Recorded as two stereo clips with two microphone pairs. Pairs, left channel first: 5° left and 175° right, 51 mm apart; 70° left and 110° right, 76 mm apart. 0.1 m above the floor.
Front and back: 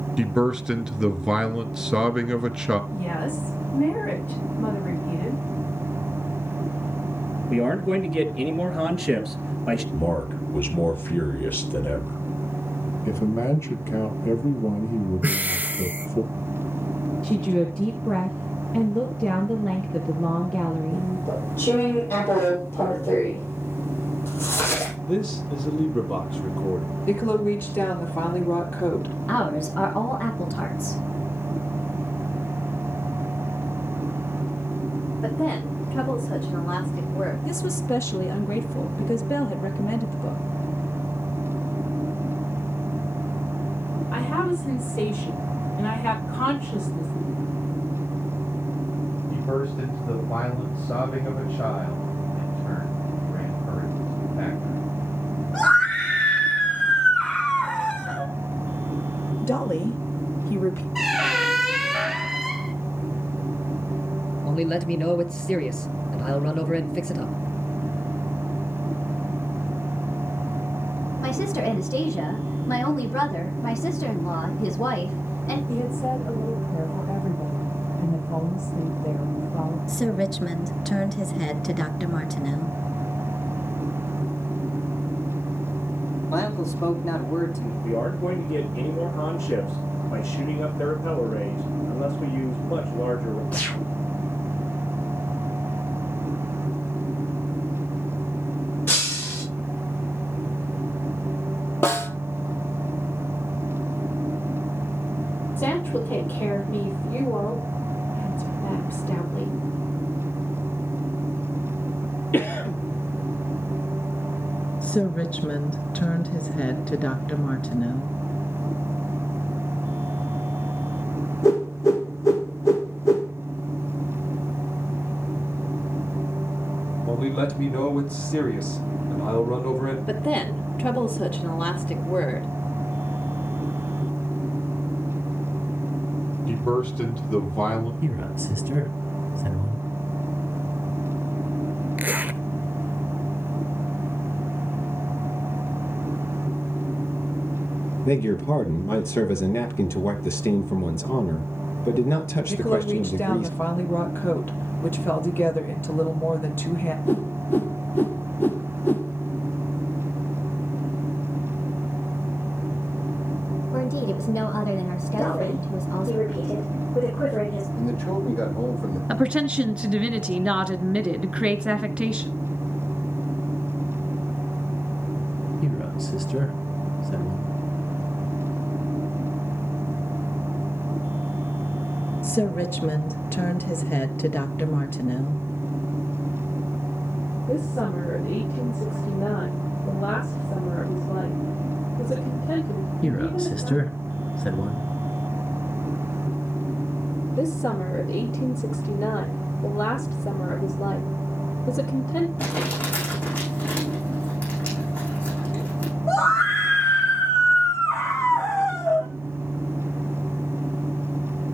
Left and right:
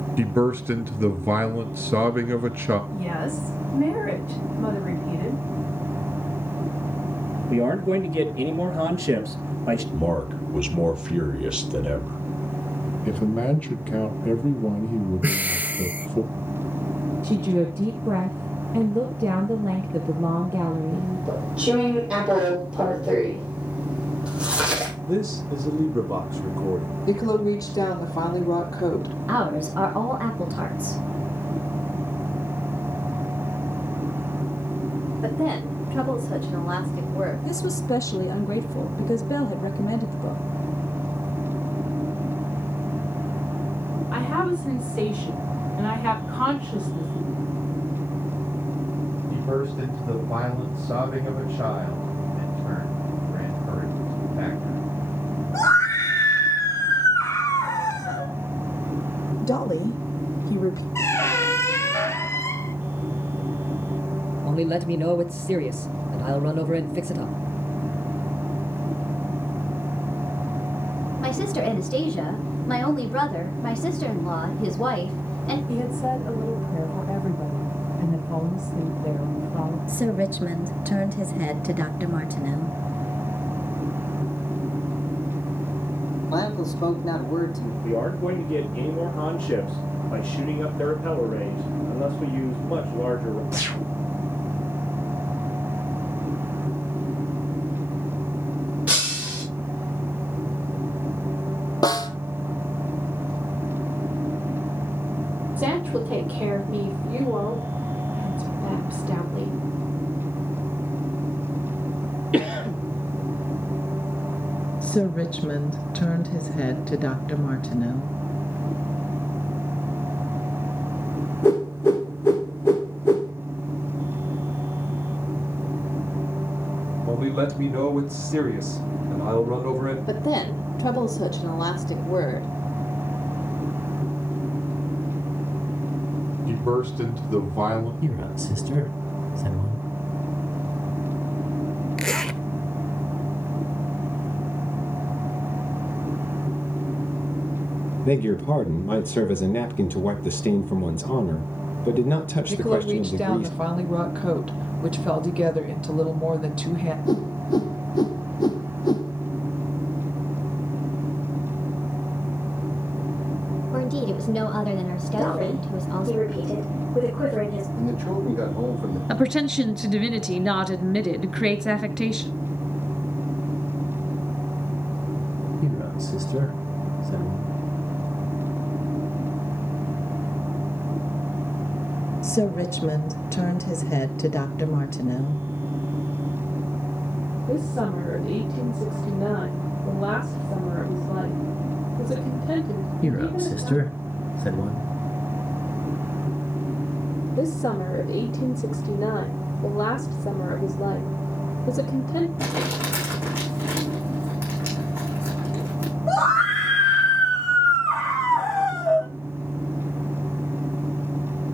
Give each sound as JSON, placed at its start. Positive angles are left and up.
{"t": 0.2, "sound": "a man speaking", "azimuth_deg": -105, "distance_m": 1.3}
{"t": 2.9, "sound": "a woman speaking", "azimuth_deg": -45, "distance_m": 8.0}
{"t": 7.5, "sound": "a man speaking", "azimuth_deg": -95, "distance_m": 2.0}
{"t": 9.9, "sound": "a man speaking", "azimuth_deg": -30, "distance_m": 3.0}
{"t": 13.1, "sound": "a man speaking", "azimuth_deg": 0, "distance_m": 2.5}
{"t": 15.2, "sound": "breathing", "azimuth_deg": -155, "distance_m": 0.7}
{"t": 17.2, "sound": "a woman speaking", "azimuth_deg": -60, "distance_m": 2.0}
{"t": 20.9, "sound": "chewing", "azimuth_deg": -30, "distance_m": 4.5}
{"t": 25.1, "sound": "a man speaking", "azimuth_deg": -60, "distance_m": 3.5}
{"t": 27.1, "sound": "a woman speaking", "azimuth_deg": 45, "distance_m": 3.5}
{"t": 29.3, "sound": "a woman speaking", "azimuth_deg": -45, "distance_m": 4.0}
{"t": 35.2, "sound": "a woman speaking", "azimuth_deg": -45, "distance_m": 6.5}
{"t": 37.5, "sound": "a woman speaking", "azimuth_deg": 30, "distance_m": 2.5}
{"t": 44.1, "sound": "a woman speaking", "azimuth_deg": -35, "distance_m": 8.0}
{"t": 49.3, "sound": "a man speaking", "azimuth_deg": -50, "distance_m": 6.5}
{"t": 55.5, "sound": "a scream", "azimuth_deg": 70, "distance_m": 2.0}
{"t": 59.4, "sound": "a woman speaking", "azimuth_deg": 40, "distance_m": 2.5}
{"t": 61.0, "sound": "a squeak", "azimuth_deg": 100, "distance_m": 1.0}
{"t": 64.5, "sound": "a man speaking", "azimuth_deg": -65, "distance_m": 2.5}
{"t": 71.2, "sound": "a woman speaking", "azimuth_deg": -5, "distance_m": 4.5}
{"t": 75.7, "sound": "a woman speaking", "azimuth_deg": -25, "distance_m": 6.5}
{"t": 79.9, "sound": "a woman speaking", "azimuth_deg": -75, "distance_m": 1.4}
{"t": 86.3, "sound": "a man speaking", "azimuth_deg": 35, "distance_m": 4.0}
{"t": 87.8, "sound": "a man speaking", "azimuth_deg": -5, "distance_m": 5.0}
{"t": 93.5, "sound": "a gunshot", "azimuth_deg": -55, "distance_m": 7.0}
{"t": 98.9, "sound": "breaking glass", "azimuth_deg": -35, "distance_m": 7.0}
{"t": 101.8, "sound": "a snare drum", "azimuth_deg": 45, "distance_m": 2.5}
{"t": 105.6, "sound": "a woman speaking", "azimuth_deg": -40, "distance_m": 4.5}
{"t": 112.3, "sound": "a cough", "azimuth_deg": -35, "distance_m": 3.5}
{"t": 114.8, "sound": "a woman speaking", "azimuth_deg": 25, "distance_m": 1.1}
{"t": 121.4, "sound": "a whoosh", "azimuth_deg": 10, "distance_m": 3.0}
{"t": 127.1, "sound": "a man speaking", "azimuth_deg": -50, "distance_m": 5.0}
{"t": 130.1, "sound": "a woman speaking", "azimuth_deg": 50, "distance_m": 2.5}
{"t": 136.5, "sound": "a man speaking", "azimuth_deg": -45, "distance_m": 3.5}
{"t": 138.0, "sound": "a man speaking", "azimuth_deg": -145, "distance_m": 2.5}
{"t": 142.0, "sound": "a zipper", "azimuth_deg": 150, "distance_m": 1.1}
{"t": 148.1, "sound": "a man speaking", "azimuth_deg": 15, "distance_m": 2.5}
{"t": 152.5, "sound": "a woman speaking", "azimuth_deg": -35, "distance_m": 3.0}
{"t": 157.1, "sound": "a whoosh", "azimuth_deg": 55, "distance_m": 1.5}
{"t": 163.7, "sound": "a woman speaking", "azimuth_deg": -5, "distance_m": 3.5}
{"t": 165.1, "sound": "a woman speaking", "azimuth_deg": -20, "distance_m": 6.5}
{"t": 167.7, "sound": "a man speaking", "azimuth_deg": -45, "distance_m": 5.0}
{"t": 169.1, "sound": "a woman speaking", "azimuth_deg": 180, "distance_m": 1.1}
{"t": 175.6, "sound": "a man speaking", "azimuth_deg": -75, "distance_m": 2.0}
{"t": 182.2, "sound": "a woman speaking", "azimuth_deg": 30, "distance_m": 1.7}
{"t": 187.5, "sound": "a woman speaking", "azimuth_deg": -25, "distance_m": 4.5}
{"t": 193.0, "sound": "a man speaking", "azimuth_deg": 40, "distance_m": 1.4}
{"t": 197.4, "sound": "a woman speaking", "azimuth_deg": 20, "distance_m": 4.0}
{"t": 202.4, "sound": "crumpling", "azimuth_deg": -45, "distance_m": 6.5}
{"t": 206.1, "sound": "a scream", "azimuth_deg": -20, "distance_m": 7.0}